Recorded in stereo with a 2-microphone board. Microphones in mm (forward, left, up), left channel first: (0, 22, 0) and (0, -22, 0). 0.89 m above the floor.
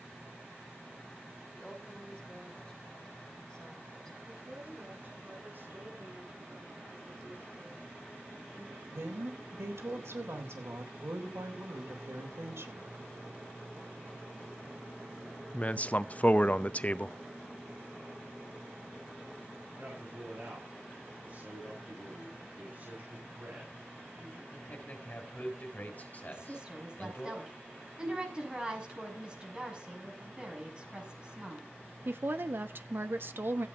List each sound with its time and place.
1.6 s a woman speaking: 20° left (ahead or behind), 6 m
4.3 s a woman speaking: 45° right (ahead or behind), 10 m
8.9 s a woman speaking: 80° right, 3.5 m
15.5 s a man speaking: 30° left (ahead or behind), 0.6 m
19.7 s a man speaking: 35° right (ahead or behind), 7.5 m
24.5 s a man speaking: 40° left (ahead or behind), 4 m
26.3 s a woman speaking: 20° right (ahead or behind), 6.5 m
32.0 s a woman speaking: 55° right (ahead or behind), 1.1 m